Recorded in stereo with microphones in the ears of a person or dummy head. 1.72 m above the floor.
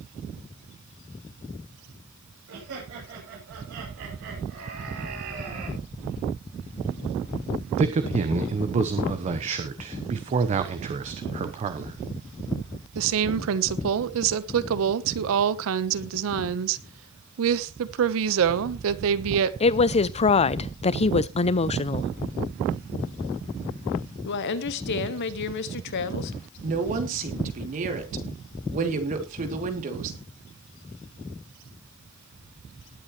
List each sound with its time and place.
2.5 s laughter: 85° right, 7.5 m; by 5.8 s 80° right, 5 m
7.8 s a man speaking: 30° right (ahead or behind), 1.0 m
12.9 s a woman speaking: 75° right (ahead or behind), 1.1 m
19.6 s a woman speaking: 35° left (ahead or behind), 0.5 m
24.2 s a woman speaking: 55° left (ahead or behind), 1.1 m
26.6 s a woman speaking: 45° right (ahead or behind), 2.5 m